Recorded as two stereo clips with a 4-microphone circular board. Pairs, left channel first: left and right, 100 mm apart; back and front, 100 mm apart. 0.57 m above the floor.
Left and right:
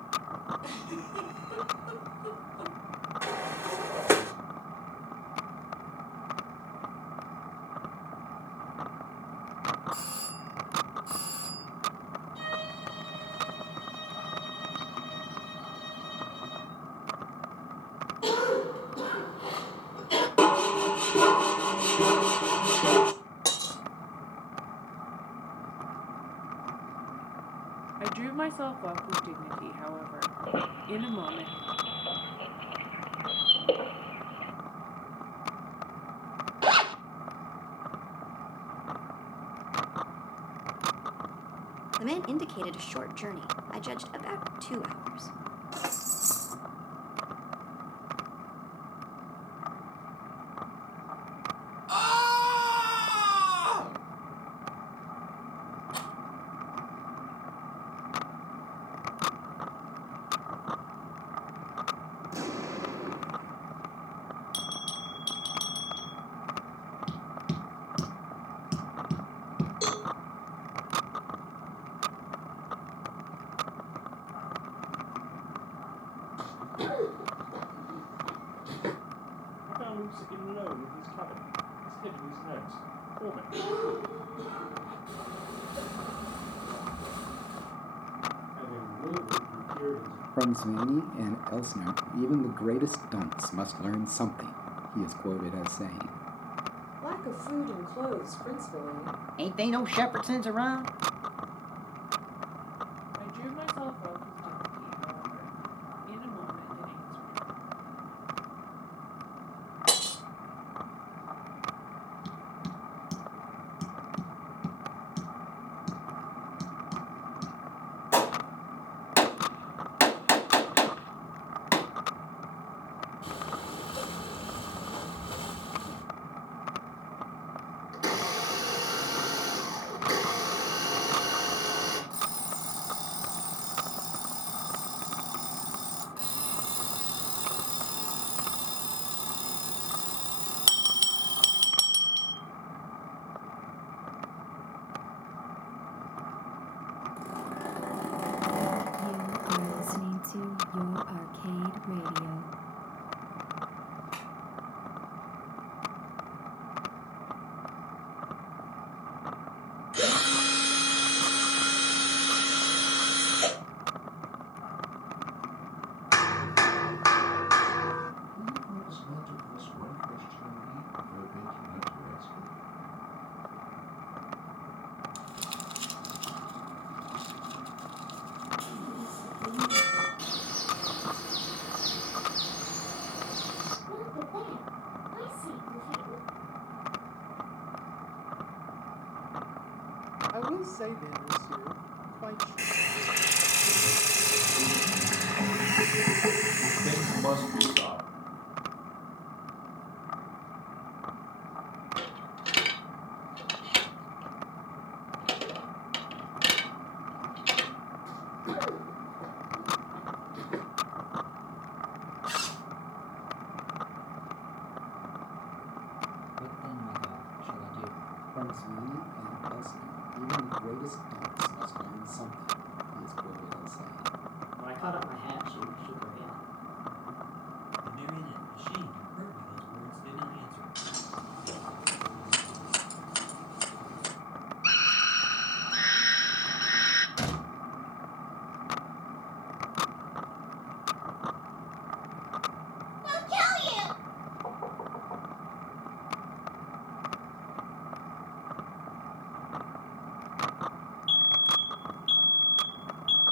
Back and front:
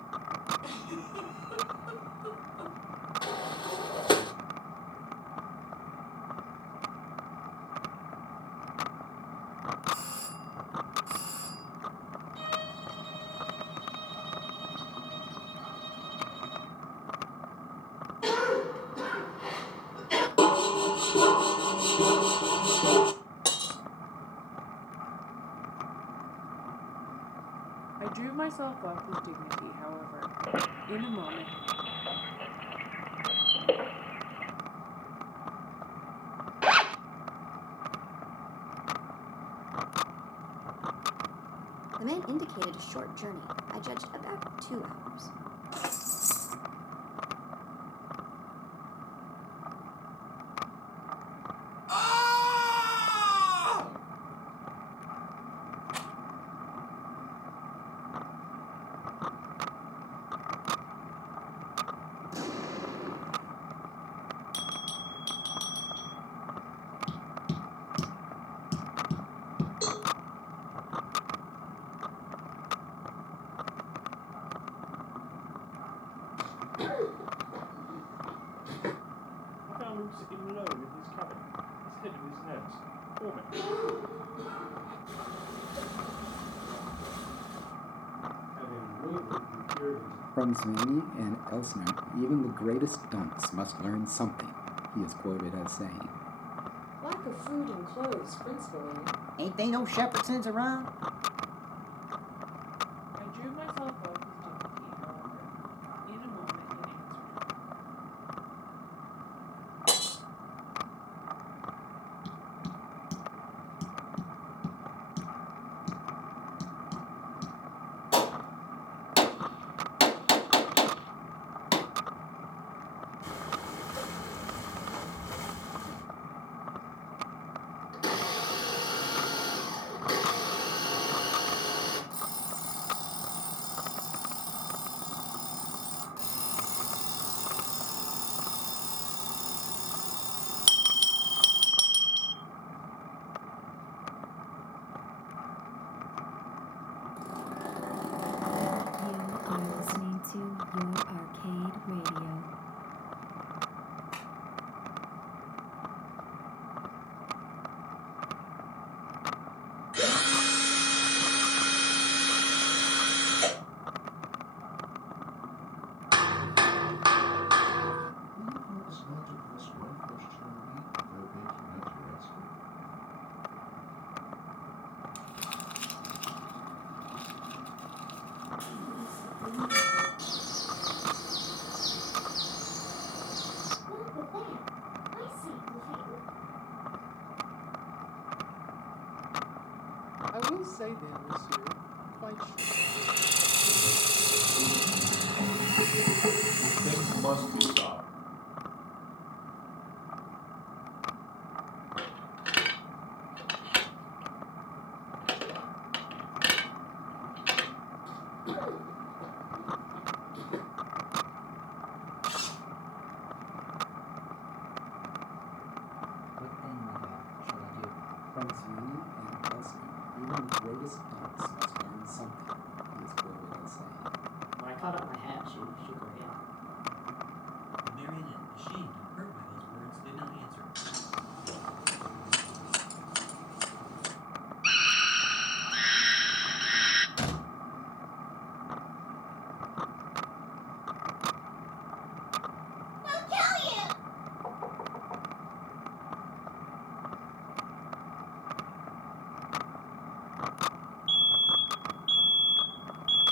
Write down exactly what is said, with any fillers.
I drew myself up with dignity, however, in a moment. The man indicated a short journey. I judged about two hours. In low in his cabin, instead of his nose, forming. From Zwingli and Elsner, even the greatest dunce must learn something, he is quoted as saying. Lack of food and clothes, principally. Ain't they no Shepherdsons around? I drew myself up with dignity, however, in a moment and answered. I will say then, monsieur, quite sure. Things must be stopped. I caught up my hat, so she went down. Mary Lynn, she heard those words, did not answer. We'll kill you!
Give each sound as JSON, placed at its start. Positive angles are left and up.
{"t": 0.6, "sound": "a giggle", "azimuth_deg": 135, "distance_m": 4.5}
{"t": 3.2, "sound": "a sliding door", "azimuth_deg": -155, "distance_m": 0.8}
{"t": 9.9, "sound": "a doorbell", "azimuth_deg": -60, "distance_m": 7.5}
{"t": 12.3, "sound": "a violin", "azimuth_deg": -95, "distance_m": 3.5}
{"t": 18.2, "sound": "a cough", "azimuth_deg": 100, "distance_m": 1.6}
{"t": 20.4, "sound": "dishes clattering", "azimuth_deg": 165, "distance_m": 0.6}
{"t": 23.4, "sound": "breaking glass", "azimuth_deg": 140, "distance_m": 1.3}
{"t": 28.0, "sound": "a woman speaking", "azimuth_deg": -35, "distance_m": 0.8}
{"t": 30.5, "sound": "a squeak", "azimuth_deg": 100, "distance_m": 0.6}
{"t": 36.6, "sound": "a zipper", "azimuth_deg": -75, "distance_m": 0.5}
{"t": 42.0, "sound": "a woman speaking", "azimuth_deg": 5, "distance_m": 0.8}
{"t": 45.7, "sound": "keys jangling", "azimuth_deg": -135, "distance_m": 0.7}
{"t": 51.9, "sound": "a scream", "azimuth_deg": -125, "distance_m": 3.0}
{"t": 55.9, "sound": "a rattle", "azimuth_deg": 85, "distance_m": 1.1}
{"t": 62.2, "sound": "an explosion", "azimuth_deg": -45, "distance_m": 0.6}
{"t": 64.5, "sound": "a bell", "azimuth_deg": 130, "distance_m": 2.0}
{"t": 67.1, "sound": "tapping", "azimuth_deg": -170, "distance_m": 3.0}
{"t": 69.8, "sound": "a cowbell", "azimuth_deg": -70, "distance_m": 7.5}
{"t": 76.4, "sound": "running footsteps", "azimuth_deg": -80, "distance_m": 7.0}
{"t": 79.7, "sound": "a man speaking", "azimuth_deg": -75, "distance_m": 1.2}
{"t": 83.5, "sound": "a cough", "azimuth_deg": -80, "distance_m": 7.0}
{"t": 85.1, "sound": "breathing", "azimuth_deg": -130, "distance_m": 3.0}
{"t": 88.5, "sound": "a man speaking", "azimuth_deg": -75, "distance_m": 3.5}
{"t": 90.4, "sound": "a man speaking", "azimuth_deg": 140, "distance_m": 0.7}
{"t": 97.0, "sound": "a woman speaking", "azimuth_deg": 145, "distance_m": 1.6}
{"t": 99.4, "sound": "a man speaking", "azimuth_deg": -20, "distance_m": 0.8}
{"t": 103.2, "sound": "a woman speaking", "azimuth_deg": 155, "distance_m": 3.0}
{"t": 109.9, "sound": "breaking glass", "azimuth_deg": 175, "distance_m": 3.0}
{"t": 112.2, "sound": "tapping", "azimuth_deg": 180, "distance_m": 2.0}
{"t": 118.1, "sound": "a gunshot", "azimuth_deg": 155, "distance_m": 1.1}
{"t": 123.2, "sound": "breathing", "azimuth_deg": 120, "distance_m": 1.6}
{"t": 127.9, "sound": "a blender", "azimuth_deg": -140, "distance_m": 3.0}
{"t": 132.1, "sound": "an alarm clock", "azimuth_deg": -135, "distance_m": 1.6}
{"t": 136.2, "sound": "an alarm clock", "azimuth_deg": -60, "distance_m": 3.0}
{"t": 140.7, "sound": "a bell", "azimuth_deg": -40, "distance_m": 0.5}
{"t": 147.2, "sound": "a zipper", "azimuth_deg": 150, "distance_m": 2.0}
{"t": 149.0, "sound": "a woman speaking", "azimuth_deg": -140, "distance_m": 0.8}
{"t": 154.1, "sound": "tapping", "azimuth_deg": -85, "distance_m": 5.5}
{"t": 159.9, "sound": "a drill", "azimuth_deg": -70, "distance_m": 7.5}
{"t": 166.1, "sound": "hammering", "azimuth_deg": 35, "distance_m": 0.5}
{"t": 168.3, "sound": "a man speaking", "azimuth_deg": -55, "distance_m": 6.5}
{"t": 175.2, "sound": "crumpling", "azimuth_deg": -105, "distance_m": 0.9}
{"t": 178.6, "sound": "a chime", "azimuth_deg": -110, "distance_m": 2.5}
{"t": 180.2, "sound": "a bird", "azimuth_deg": 160, "distance_m": 1.5}
{"t": 183.9, "sound": "a woman speaking", "azimuth_deg": -55, "distance_m": 4.0}
{"t": 190.3, "sound": "a woman speaking", "azimuth_deg": -135, "distance_m": 1.4}
{"t": 192.6, "sound": "a hiss", "azimuth_deg": -30, "distance_m": 1.4}
{"t": 196.8, "sound": "a man speaking", "azimuth_deg": -95, "distance_m": 3.5}
{"t": 202.0, "sound": "a dropped coin", "azimuth_deg": -75, "distance_m": 1.4}
{"t": 208.1, "sound": "running footsteps", "azimuth_deg": -145, "distance_m": 2.5}
{"t": 212.3, "sound": "a zipper", "azimuth_deg": 180, "distance_m": 3.0}
{"t": 216.4, "sound": "a man speaking", "azimuth_deg": 120, "distance_m": 4.5}
{"t": 218.3, "sound": "a man speaking", "azimuth_deg": -115, "distance_m": 3.0}
{"t": 224.6, "sound": "a man speaking", "azimuth_deg": -90, "distance_m": 4.5}
{"t": 227.8, "sound": "a man speaking", "azimuth_deg": -85, "distance_m": 8.0}
{"t": 230.8, "sound": "scissors", "azimuth_deg": 135, "distance_m": 3.5}
{"t": 234.6, "sound": "a scream", "azimuth_deg": 90, "distance_m": 0.9}
{"t": 237.2, "sound": "a door slam", "azimuth_deg": 145, "distance_m": 2.5}
{"t": 243.0, "sound": "a shout", "azimuth_deg": -75, "distance_m": 2.5}
{"t": 244.4, "sound": "knocking", "azimuth_deg": 120, "distance_m": 1.6}
{"t": 251.1, "sound": "a fire alarm", "azimuth_deg": -105, "distance_m": 3.0}